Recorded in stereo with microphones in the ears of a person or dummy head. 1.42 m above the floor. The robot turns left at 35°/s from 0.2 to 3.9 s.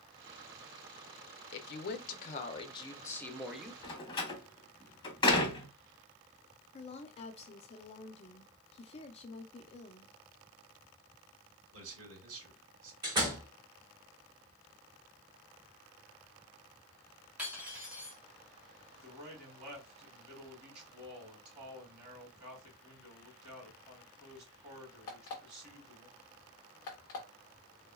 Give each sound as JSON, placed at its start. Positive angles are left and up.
{"t": 1.5, "sound": "a woman speaking", "azimuth_deg": 70, "distance_m": 0.6}
{"t": 3.8, "sound": "a door slam", "side_deg": 20, "distance_m": 0.8}
{"t": 6.7, "sound": "a woman speaking", "side_deg": 30, "distance_m": 0.6}
{"t": 11.7, "sound": "a man speaking", "side_deg": -70, "distance_m": 2.0}
{"t": 13.0, "sound": "a door slam", "side_deg": -25, "distance_m": 1.0}
{"t": 17.4, "sound": "cutlery clinking", "side_deg": -10, "distance_m": 0.9}
{"t": 18.9, "sound": "a man speaking", "side_deg": -30, "distance_m": 1.8}
{"t": 25.1, "sound": "an alarm clock", "side_deg": 20, "distance_m": 0.5}